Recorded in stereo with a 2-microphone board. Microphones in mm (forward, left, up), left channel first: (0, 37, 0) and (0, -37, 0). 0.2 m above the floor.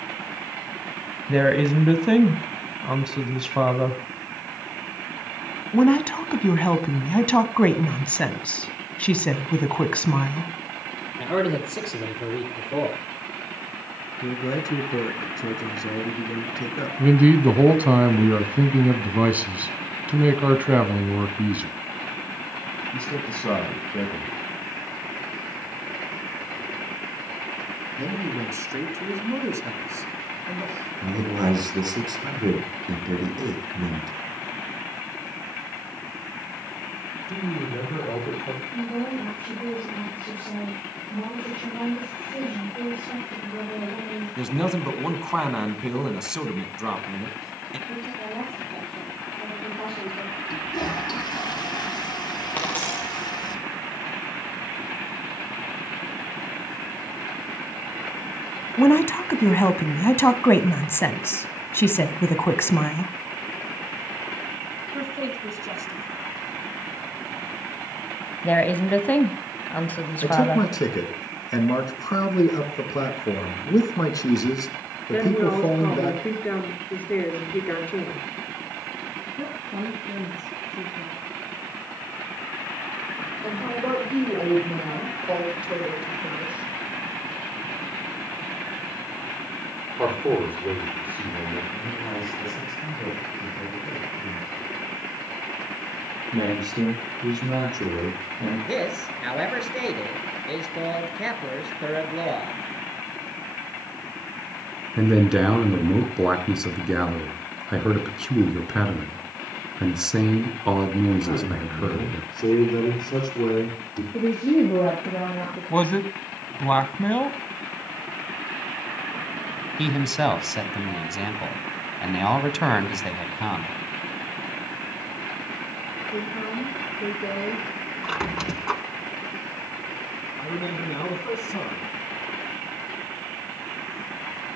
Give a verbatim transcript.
"There isn't a thing," answered his father. "When I talk of your helping me, I talk great nonsense," she said with a quick smile. I already had six of them per week before. We're glad to report that children has already begun to take up. Indeed, the whole time we are thinking of devices to make our traveling work easier. He stepped aside carefully. Then he went straight to his mother's house. And, the and it was the six hundred thirty-eighth month. Do you remember Albert Humphrey? Going after those officers said, that was a tremendous decision irrespective of whether a woman... There's nothing but one quinine pill and a soda mint drop in it. And we took our next picture. The concussions were... When I talk of your helping me, I talk great nonsense, she said with a quick smile. Her faith was justified. There isn't a thing, answered his father. I took my ticket and marched proudly up the platform with my cheeses, the then people we'll falling back. We'll creep down the stairs and take our change. What funny things, she thought. And how about you, old man? Called Toto to finish. Our porters waited to see no more. And it was the six hundred thirty-eighth month. Langston is naturally and this, however stated, is called Kepler's third law. And then down in the remote blackness of the gallery, I heard a peculiar pattering, and the same odd noises I, I had heard. Know, save that in such way. It is you who have thrown out the... Was it blackmail? He himself set them the example, and they all returned as they had come. They come, they go. I remember now the first time.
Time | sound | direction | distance
1.3 | a woman speaking | 10° right (ahead or behind) | 1.1 m
5.7 | a woman speaking | 15° left (ahead or behind) | 1.1 m
11.2 | a man speaking | 15° left (ahead or behind) | 4.5 m
14.2 | a man speaking | 55° left (ahead or behind) | 1.9 m
17.0 | a man speaking | 20° right (ahead or behind) | 1.3 m
22.9 | a man speaking | 15° left (ahead or behind) | 1.9 m
28.0 | a man speaking | 40° right (ahead or behind) | 3 m
31.0 | a man speaking | 65° right (ahead or behind) | 3.5 m
37.3 | a man speaking | 45° left (ahead or behind) | 6.5 m
38.7 | a woman speaking | 20° left (ahead or behind) | 9 m
44.4 | a man speaking | 10° right (ahead or behind) | 1.9 m
47.9 | a woman speaking | centre (ahead or behind) | 7 m
50.5 | a toilet flushing | 70° left (ahead or behind) | 4.5 m
52.6 | a dropped coin | 25° left (ahead or behind) | 5 m
58.8 | a woman speaking | 30° left (ahead or behind) | 1.1 m
64.9 | a woman speaking | 50° right (ahead or behind) | 2.5 m
68.4 | a woman speaking | 20° left (ahead or behind) | 1.1 m
70.2 | a man speaking | 55° left (ahead or behind) | 2.5 m
75.1 | a woman speaking | 20° left (ahead or behind) | 4 m
79.4 | a woman speaking | 60° right (ahead or behind) | 4 m
83.4 | a woman speaking | 15° right (ahead or behind) | 8.5 m
90.0 | a man speaking | 25° right (ahead or behind) | 9 m
91.7 | a man speaking | 40° left (ahead or behind) | 7.5 m
96.3 | a man speaking | 65° right (ahead or behind) | 5.5 m
98.7 | a man speaking | 10° right (ahead or behind) | 2.5 m
105.0 | a man speaking | 10° right (ahead or behind) | 2.0 m
111.2 | a man speaking | 70° left (ahead or behind) | 3.5 m
114.1 | a woman speaking | 35° left (ahead or behind) | 5 m
115.7 | a man speaking | 20° left (ahead or behind) | 1.1 m
119.8 | a man speaking | 5° right (ahead or behind) | 1.2 m
126.1 | a woman speaking | 60° left (ahead or behind) | 3.5 m
128.0 | a squeak | 5° right (ahead or behind) | 0.8 m
130.4 | a man speaking | 40° left (ahead or behind) | 2 m